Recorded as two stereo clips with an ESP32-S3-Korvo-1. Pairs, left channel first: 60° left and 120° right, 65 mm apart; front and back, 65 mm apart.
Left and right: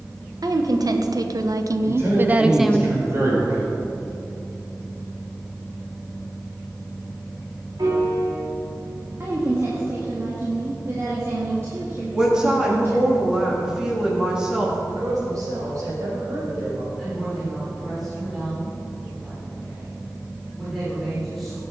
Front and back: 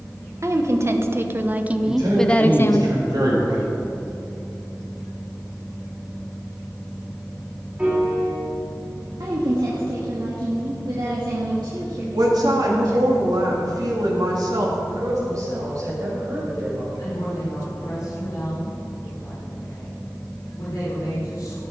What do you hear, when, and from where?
0.4 s a woman speaking: 140° right, 1.3 m; by 2.8 s 20° right, 0.6 m
1.8 s a man speaking: 170° right, 4 m
7.8 s a piano: 110° right, 3 m
9.2 s a woman speaking: 170° right, 1.8 m
12.1 s a woman speaking: 160° left, 2.5 m
14.9 s a woman speaking: 150° right, 4.5 m
17.0 s a woman speaking: 30° right, 4 m